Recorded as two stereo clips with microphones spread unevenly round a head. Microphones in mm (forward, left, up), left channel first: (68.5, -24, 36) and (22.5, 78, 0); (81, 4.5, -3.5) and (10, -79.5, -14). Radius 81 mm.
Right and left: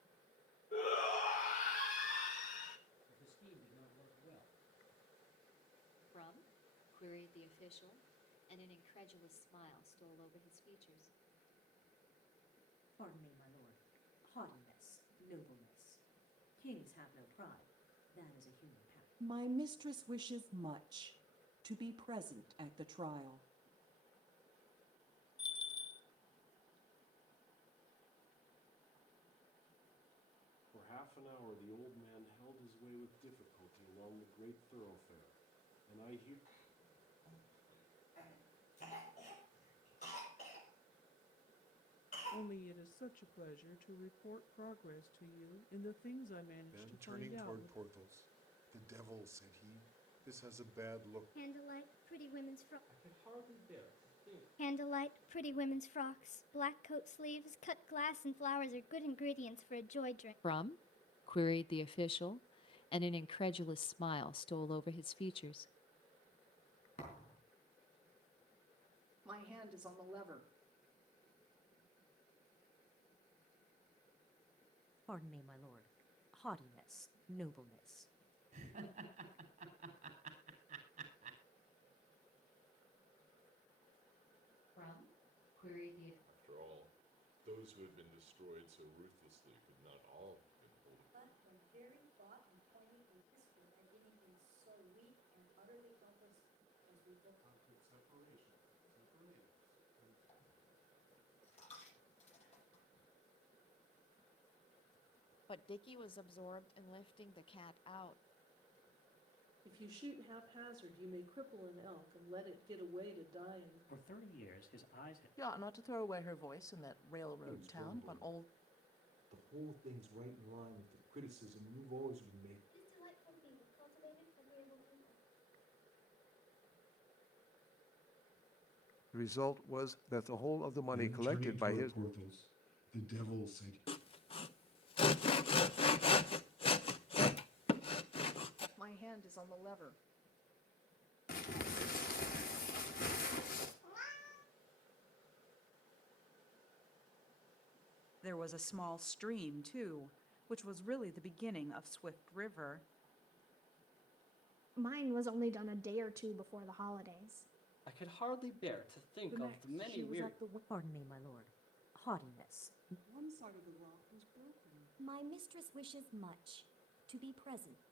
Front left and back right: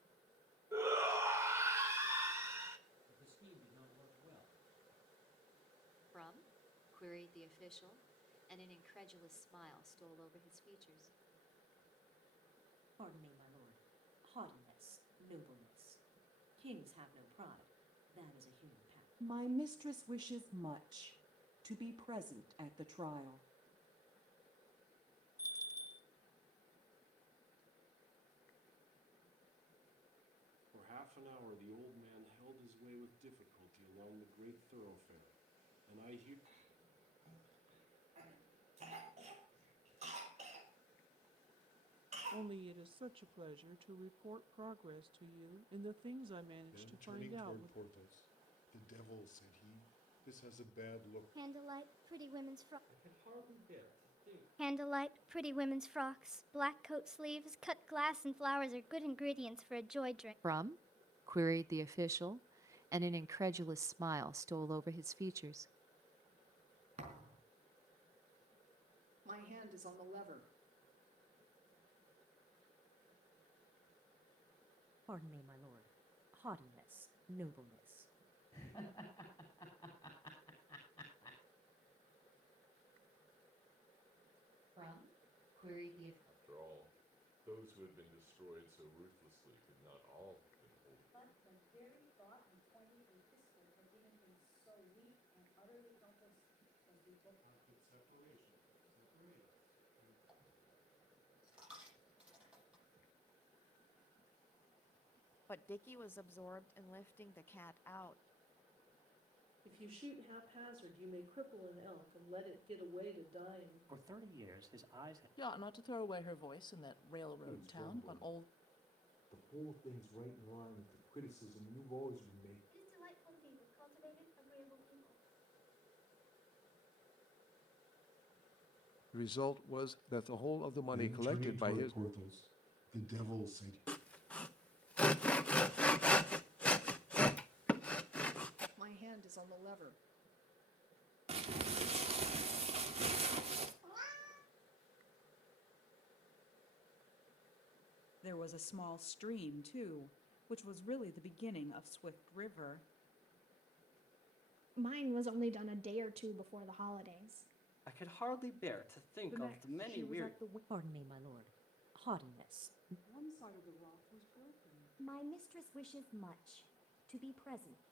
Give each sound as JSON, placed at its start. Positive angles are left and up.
{"t": 0.7, "sound": "a shout", "azimuth_deg": -65, "distance_m": 3.5}
{"t": 3.1, "sound": "a man speaking", "azimuth_deg": -70, "distance_m": 9.0}
{"t": 6.1, "sound": "a woman speaking", "azimuth_deg": -35, "distance_m": 2.5}
{"t": 13.0, "sound": "a woman speaking", "azimuth_deg": -105, "distance_m": 3.0}
{"t": 19.2, "sound": "a woman speaking", "azimuth_deg": 165, "distance_m": 1.5}
{"t": 25.4, "sound": "a bell", "azimuth_deg": -15, "distance_m": 1.4}
{"t": 30.7, "sound": "a man speaking", "azimuth_deg": -125, "distance_m": 3.5}
{"t": 36.5, "sound": "a cough", "azimuth_deg": -120, "distance_m": 5.0}
{"t": 42.3, "sound": "a woman speaking", "azimuth_deg": -100, "distance_m": 1.0}
{"t": 46.7, "sound": "a man speaking", "azimuth_deg": 50, "distance_m": 1.9}
{"t": 51.4, "sound": "a woman speaking", "azimuth_deg": -80, "distance_m": 1.6}
{"t": 52.9, "sound": "a man speaking", "azimuth_deg": -165, "distance_m": 3.5}
{"t": 54.6, "sound": "a woman speaking", "azimuth_deg": -45, "distance_m": 0.9}
{"t": 60.4, "sound": "a woman speaking", "azimuth_deg": -110, "distance_m": 0.5}
{"t": 67.0, "sound": "a thud", "azimuth_deg": -115, "distance_m": 5.0}
{"t": 69.2, "sound": "a woman speaking", "azimuth_deg": -165, "distance_m": 3.5}
{"t": 75.1, "sound": "a woman speaking", "azimuth_deg": 180, "distance_m": 0.8}
{"t": 78.5, "sound": "laughter", "azimuth_deg": 130, "distance_m": 5.5}
{"t": 84.8, "sound": "a woman speaking", "azimuth_deg": -85, "distance_m": 6.0}
{"t": 86.3, "sound": "a man speaking", "azimuth_deg": 155, "distance_m": 3.0}
{"t": 91.1, "sound": "a woman speaking", "azimuth_deg": 140, "distance_m": 5.5}
{"t": 97.4, "sound": "a man speaking", "azimuth_deg": -175, "distance_m": 9.5}
{"t": 100.3, "sound": "a dropped coin", "azimuth_deg": -50, "distance_m": 8.0}
{"t": 105.5, "sound": "a woman speaking", "azimuth_deg": -20, "distance_m": 1.1}
{"t": 109.7, "sound": "a woman speaking", "azimuth_deg": 175, "distance_m": 3.5}
{"t": 113.9, "sound": "a man speaking", "azimuth_deg": -80, "distance_m": 2.5}
{"t": 115.4, "sound": "a woman speaking", "azimuth_deg": 0, "distance_m": 1.3}
{"t": 117.5, "sound": "a man speaking", "azimuth_deg": 120, "distance_m": 3.5}
{"t": 122.7, "sound": "a woman speaking", "azimuth_deg": -30, "distance_m": 8.0}
{"t": 129.1, "sound": "a man speaking", "azimuth_deg": 5, "distance_m": 0.7}
{"t": 130.9, "sound": "a man speaking", "azimuth_deg": -70, "distance_m": 9.5}
{"t": 133.9, "sound": "sawing", "azimuth_deg": -30, "distance_m": 0.9}
{"t": 138.8, "sound": "a woman speaking", "azimuth_deg": -155, "distance_m": 1.2}
{"t": 141.3, "sound": "crumpling", "azimuth_deg": -100, "distance_m": 1.6}
{"t": 143.8, "sound": "a cat meowing", "azimuth_deg": -80, "distance_m": 5.0}
{"t": 148.2, "sound": "a woman speaking", "azimuth_deg": 25, "distance_m": 1.3}
{"t": 154.8, "sound": "a woman speaking", "azimuth_deg": 180, "distance_m": 1.1}
{"t": 157.9, "sound": "a man speaking", "azimuth_deg": -20, "distance_m": 2.0}
{"t": 159.3, "sound": "a woman speaking", "azimuth_deg": 145, "distance_m": 1.4}
{"t": 160.7, "sound": "a woman speaking", "azimuth_deg": -150, "distance_m": 0.9}
{"t": 163.1, "sound": "a woman speaking", "azimuth_deg": 120, "distance_m": 3.0}
{"t": 165.0, "sound": "a woman speaking", "azimuth_deg": 135, "distance_m": 1.3}